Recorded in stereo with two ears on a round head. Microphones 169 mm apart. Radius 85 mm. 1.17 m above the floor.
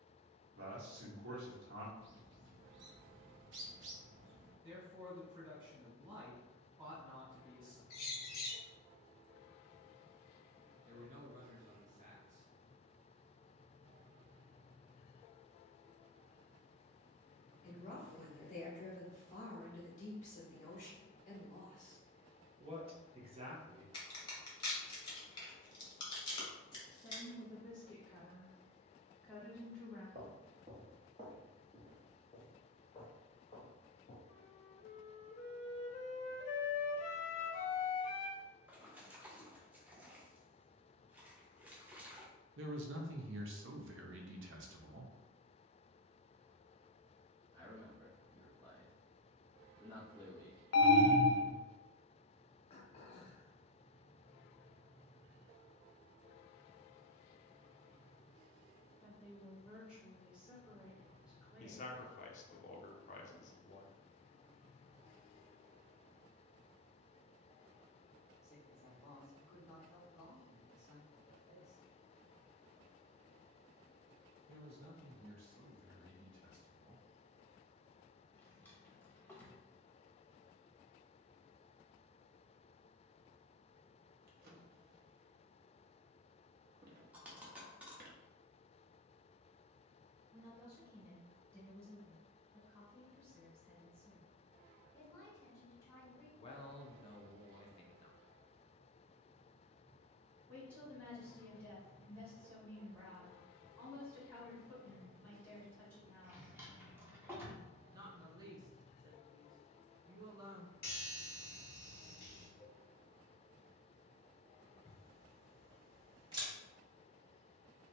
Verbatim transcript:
Thus, in course of time, Therefore, the production of light ought not to be asunder. There were no runners on the sacks. In rough weather, they are driven far into the deeps of the ocean and lost. What exactly? Same with a biscuit cutter. Cut it into round. There was nothing here so very detestable. I remember, he replied, but not clearly. That they were virtually separated was clear. He sacrificed the vulgar prizes of life. Sick as I was, I could not help laughing at the sight of their faces. There was nothing here so very detestable. When Aldosha came in, dinner was over, but coffee and preserves had been served. It is my intention to try and bring... Well, no, I think not. Wait till the majesty of death invests Sonian brow. Almost a coward footman might dare to touch it now. Not in the least, said Louise. You alone...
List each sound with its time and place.
0.6 s a man speaking: 65° right (ahead or behind), 1.4 m
1.9 s a bird: 65° right (ahead or behind), 0.7 m
4.6 s a man speaking: 15° right (ahead or behind), 1.2 m
7.9 s a bird: 55° left (ahead or behind), 0.9 m
10.8 s a man speaking: 40° right (ahead or behind), 1.1 m
17.6 s a woman speaking: 40° left (ahead or behind), 1.5 m
22.6 s a man speaking: 30° right (ahead or behind), 0.9 m
23.9 s a crack: 25° left (ahead or behind), 1.1 m
27.0 s a woman speaking: 5° left (ahead or behind), 0.6 m
30.1 s footsteps: 45° right (ahead or behind), 1.6 m; by 34.2 s 40° left (ahead or behind), 1.8 m
34.3 s a flute: 40° left (ahead or behind), 0.6 m
38.7 s a splash: 10° right (ahead or behind), 0.5 m
42.6 s a man speaking: 70° right (ahead or behind), 0.6 m
47.5 s a man speaking: 20° right (ahead or behind), 1.7 m
50.7 s an alarm: 60° left (ahead or behind), 0.6 m
52.7 s throat clearing: 35° left (ahead or behind), 0.5 m
59.0 s a woman speaking: 5° right (ahead or behind), 2.0 m
61.6 s a man speaking: 40° left (ahead or behind), 0.6 m
68.4 s a man speaking: 5° right (ahead or behind), 1.8 m
74.5 s a man speaking: 85° right, 1.2 m
78.3 s a drawer: 10° left (ahead or behind), 0.6 m
84.3 s a drawer: 50° right (ahead or behind), 0.7 m
87.1 s a dropped coin: 10° right (ahead or behind), 0.7 m
90.3 s a woman speaking: 15° right (ahead or behind), 1.2 m
94.9 s a woman speaking: 20° left (ahead or behind), 1.7 m
96.4 s a man speaking: 30° left (ahead or behind), 0.6 m
100.5 s a woman speaking: 10° left (ahead or behind), 2.0 m
106.2 s a drawer: 15° right (ahead or behind), 0.8 m
107.9 s a woman speaking: 20° right (ahead or behind), 0.7 m
110.8 s a chime: 55° left (ahead or behind), 1.7 m
112.6 s a cowbell: 45° left (ahead or behind), 0.8 m
114.8 s a camera shutter: 25° right (ahead or behind), 1.6 m